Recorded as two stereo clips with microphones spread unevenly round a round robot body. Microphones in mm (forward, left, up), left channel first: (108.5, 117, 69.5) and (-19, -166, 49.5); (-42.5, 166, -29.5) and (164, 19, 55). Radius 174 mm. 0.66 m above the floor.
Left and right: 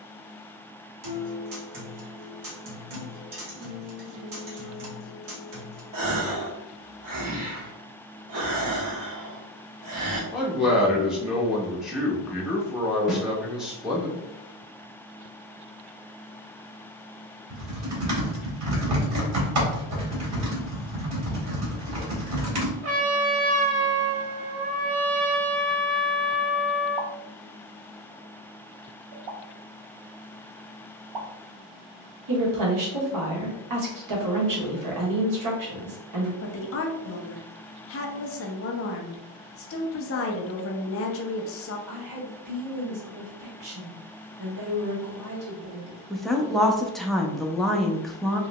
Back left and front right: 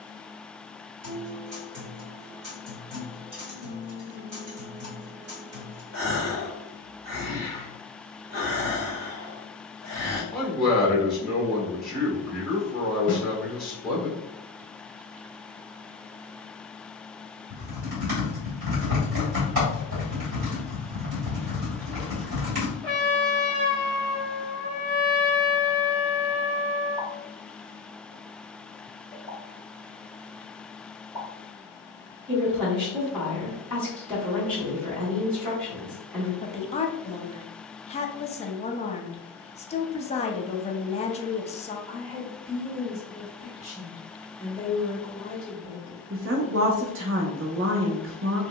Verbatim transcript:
I'm glad it is no one but you, Peter, for I was having a splendid... He replenished the fire, asked deferentially for any instructions, and... But the art lord, hatless and one-armed, still presided over a menagerie of sol- I had feelings of affection, and they were requited by... Without loss of time, the lion clomp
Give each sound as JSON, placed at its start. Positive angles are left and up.
{"t": 1.0, "sound": "a guitar", "azimuth_deg": -100, "distance_m": 1.4}
{"t": 5.9, "sound": "a gasp", "azimuth_deg": -105, "distance_m": 1.7}
{"t": 10.3, "sound": "a man speaking", "azimuth_deg": 170, "distance_m": 0.7}
{"t": 13.1, "sound": "a snare drum", "azimuth_deg": 160, "distance_m": 0.9}
{"t": 17.5, "sound": "typing on a keyboard", "azimuth_deg": -80, "distance_m": 1.8}
{"t": 22.8, "sound": "a trumpet", "azimuth_deg": -140, "distance_m": 0.8}
{"t": 27.0, "sound": "a pop", "azimuth_deg": -130, "distance_m": 0.8}
{"t": 32.3, "sound": "a woman speaking", "azimuth_deg": -115, "distance_m": 1.4}
{"t": 36.4, "sound": "a woman speaking", "azimuth_deg": 105, "distance_m": 0.7}
{"t": 41.9, "sound": "a woman speaking", "azimuth_deg": -130, "distance_m": 1.9}
{"t": 46.1, "sound": "a woman speaking", "azimuth_deg": -30, "distance_m": 0.6}